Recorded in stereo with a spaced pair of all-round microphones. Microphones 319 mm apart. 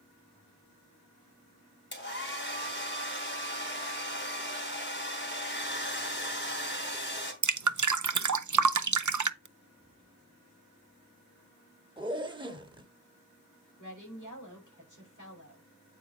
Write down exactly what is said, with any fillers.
Red and yellow catch a fellow.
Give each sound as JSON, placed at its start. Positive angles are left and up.
{"t": 1.9, "sound": "a hair dryer", "side_deg": 35, "distance_m": 3.0}
{"t": 7.4, "sound": "dripping", "side_deg": -75, "distance_m": 0.5}
{"t": 12.0, "sound": "a zipper", "side_deg": -15, "distance_m": 1.0}
{"t": 13.8, "sound": "a woman speaking", "side_deg": 85, "distance_m": 4.5}